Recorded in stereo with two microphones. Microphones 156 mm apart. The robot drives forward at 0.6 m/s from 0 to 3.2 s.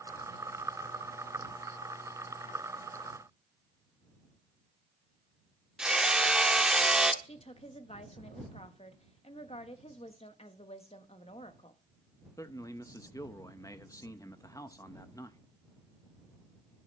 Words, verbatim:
She took his advice when it was proffered, and regarded his wisdom as the wisdom of an oracle. Certainly Missus Gilroy may have seen him at the house on that night.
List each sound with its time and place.
5.8 s hammering: 5° right (ahead or behind), 0.9 m
7.2 s a woman speaking: 40° left (ahead or behind), 0.9 m
12.4 s a man speaking: 20° left (ahead or behind), 0.7 m